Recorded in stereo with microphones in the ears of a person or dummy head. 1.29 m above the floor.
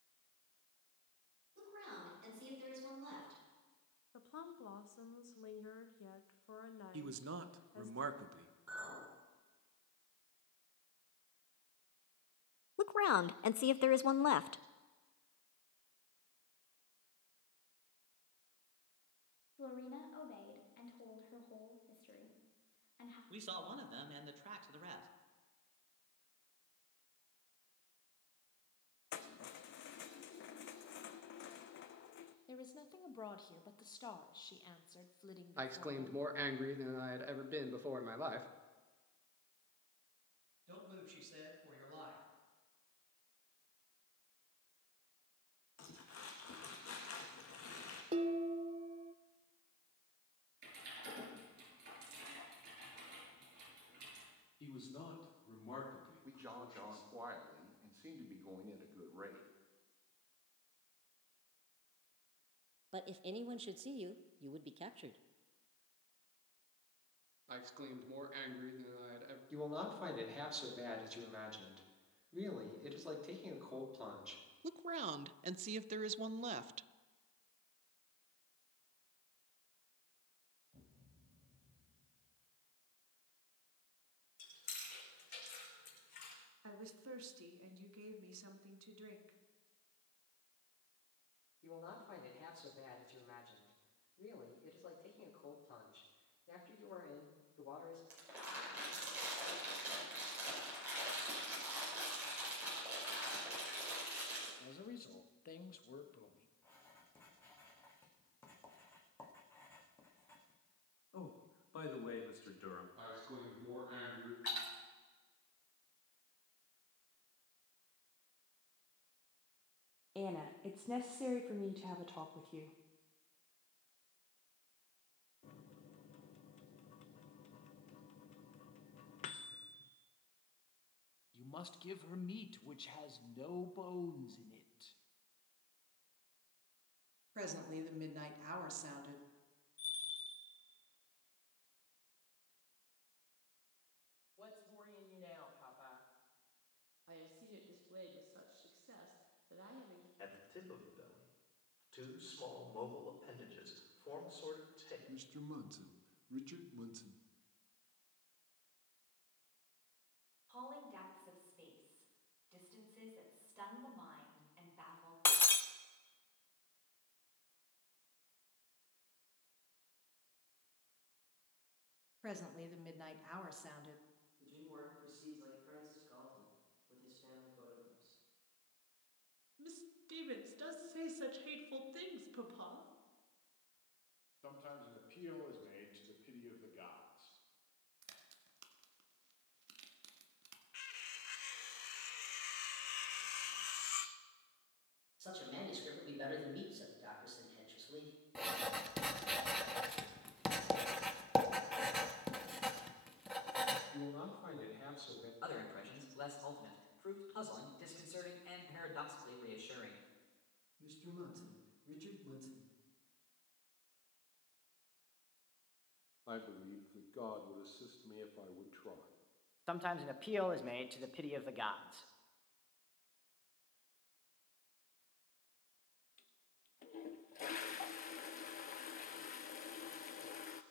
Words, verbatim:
Look around and see if there is one left. The plum blossoms lingered yet for a night. He was not remarkably. Look round and see if there is one left. Florina obeyed and told her whole history. And how we saw one of them and the tracks of the rest. There is nothing abroad here but the stars, she answered, flitting. I exclaimed, me. More angry than I had ever been before in my life. Don't move, she said, for your life. He was not remarkably. We jogged on quietly and seemed to be going at a good rate. But if anyone should see you, you would be captured. I exclaimed, more angry than I had ever... You will not find it half so bad as you imagined. Really, it is like taking a cold plunge. Look round and see if there is one left. I was thirsty, and you gave me something to drink. You will not find it half so bad as you imagined. Really, it is like taking a cold plunge. After you are in, the water is... As a result, things were booming. Oh, by the way, Mister Durham. I was going more angry. Anna, it's necessary for me to have a talk with you. You must give her meat which has no bones in it. Presently the midnight hour sounded. What's worrying you now, Papa? I have seen it displayed with such success that I have... At the tip of the belly, two small mobile appendages form a sort of tail. Mister Munson, Richard Munson. Hauling depths of space, distances that stun the mind and baffle. Presently the midnight hour sounded. The dream work proceeds like Francis Galton with his family photographs. Miss Stevens does say such hateful things, Papa. Sometimes an appeal is made to the pity of the gods. Such a manuscript would be better than meat, said the doctor sententiously. You will not find it half so bad. Other impressions, less ultimate, proved puzzling, disconcerting, and paradoxically reassuring. Mister Munson, Richard Munson. I believe that God would assist me if I would try. Sometimes an appeal is made to the pity of the gods.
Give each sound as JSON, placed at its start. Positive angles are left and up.
{"t": 1.6, "sound": "a woman speaking", "side_deg": -50, "distance_m": 8.0}
{"t": 4.1, "sound": "a woman speaking", "side_deg": 80, "distance_m": 1.1}
{"t": 6.9, "sound": "a man speaking", "side_deg": -75, "distance_m": 1.0}
{"t": 8.7, "sound": "a clink", "side_deg": -10, "distance_m": 7.0}
{"t": 12.8, "sound": "a woman speaking", "side_deg": 75, "distance_m": 0.5}
{"t": 19.6, "sound": "a woman speaking", "side_deg": 50, "distance_m": 2.5}
{"t": 23.3, "sound": "a man speaking", "side_deg": -35, "distance_m": 1.7}
{"t": 29.1, "sound": "keys jangling", "side_deg": 50, "distance_m": 0.9}
{"t": 32.5, "sound": "a woman speaking", "side_deg": 25, "distance_m": 1.2}
{"t": 35.6, "sound": "a man speaking", "side_deg": -10, "distance_m": 1.2}
{"t": 40.7, "sound": "a man speaking", "side_deg": -45, "distance_m": 6.5}
{"t": 45.8, "sound": "crumpling", "side_deg": 70, "distance_m": 2.0}
{"t": 48.1, "sound": "dishes clattering", "side_deg": -30, "distance_m": 0.8}
{"t": 50.6, "sound": "typing on a keyboard", "side_deg": -50, "distance_m": 8.0}
{"t": 54.6, "sound": "a man speaking", "side_deg": 30, "distance_m": 3.0}
{"t": 56.2, "sound": "a man speaking", "side_deg": -15, "distance_m": 2.0}
{"t": 62.9, "sound": "a woman speaking", "side_deg": -30, "distance_m": 0.5}
{"t": 67.5, "sound": "a man speaking", "side_deg": -40, "distance_m": 1.7}
{"t": 69.5, "sound": "a man speaking", "side_deg": 0, "distance_m": 3.0}
{"t": 74.6, "sound": "a woman speaking", "side_deg": -35, "distance_m": 0.5}
{"t": 80.7, "sound": "a thud", "side_deg": -35, "distance_m": 1.8}
{"t": 84.4, "sound": "chewing", "side_deg": 40, "distance_m": 5.0}
{"t": 86.6, "sound": "a woman speaking", "side_deg": -75, "distance_m": 1.8}
{"t": 91.6, "sound": "a man speaking", "side_deg": 60, "distance_m": 4.5}
{"t": 98.1, "sound": "crumpling", "side_deg": -10, "distance_m": 5.0}
{"t": 104.6, "sound": "a man speaking", "side_deg": 50, "distance_m": 1.3}
{"t": 106.6, "sound": "writing", "side_deg": 10, "distance_m": 2.0}
{"t": 111.1, "sound": "a man speaking", "side_deg": 75, "distance_m": 2.0}
{"t": 113.0, "sound": "a man speaking", "side_deg": -30, "distance_m": 6.5}
{"t": 114.4, "sound": "a splash", "side_deg": 60, "distance_m": 4.5}
{"t": 120.2, "sound": "a woman speaking", "side_deg": -5, "distance_m": 0.8}
{"t": 125.4, "sound": "a microwave", "side_deg": 35, "distance_m": 0.6}
{"t": 131.3, "sound": "a man speaking", "side_deg": 30, "distance_m": 1.0}
{"t": 137.3, "sound": "a woman speaking", "side_deg": -40, "distance_m": 2.0}
{"t": 139.8, "sound": "a bell", "side_deg": 40, "distance_m": 2.5}
{"t": 144.4, "sound": "a woman speaking", "side_deg": 25, "distance_m": 4.0}
{"t": 147.1, "sound": "a woman speaking", "side_deg": -55, "distance_m": 1.5}
{"t": 150.2, "sound": "a man speaking", "side_deg": 25, "distance_m": 5.0}
{"t": 155.1, "sound": "a man speaking", "side_deg": -65, "distance_m": 1.4}
{"t": 160.5, "sound": "a woman speaking", "side_deg": -10, "distance_m": 6.5}
{"t": 165.2, "sound": "breaking glass", "side_deg": 10, "distance_m": 0.8}
{"t": 172.2, "sound": "a woman speaking", "side_deg": 0, "distance_m": 1.2}
{"t": 174.4, "sound": "a man speaking", "side_deg": -15, "distance_m": 8.0}
{"t": 179.6, "sound": "a woman speaking", "side_deg": -65, "distance_m": 2.5}
{"t": 184.4, "sound": "a man speaking", "side_deg": 50, "distance_m": 3.0}
{"t": 188.0, "sound": "a crack", "side_deg": -60, "distance_m": 1.5}
{"t": 190.7, "sound": "cutlery clinking", "side_deg": 40, "distance_m": 0.5}
{"t": 195.2, "sound": "a man speaking", "side_deg": -25, "distance_m": 5.0}
{"t": 198.3, "sound": "writing", "side_deg": 0, "distance_m": 1.0}
{"t": 203.9, "sound": "a man speaking", "side_deg": 70, "distance_m": 5.5}
{"t": 205.4, "sound": "a man speaking", "side_deg": 75, "distance_m": 5.5}
{"t": 210.8, "sound": "a man speaking", "side_deg": -50, "distance_m": 6.5}
{"t": 216.3, "sound": "a man speaking", "side_deg": 20, "distance_m": 1.7}
{"t": 219.7, "sound": "a man speaking", "side_deg": -5, "distance_m": 0.8}
{"t": 226.2, "sound": "a toilet flushing", "side_deg": 40, "distance_m": 0.6}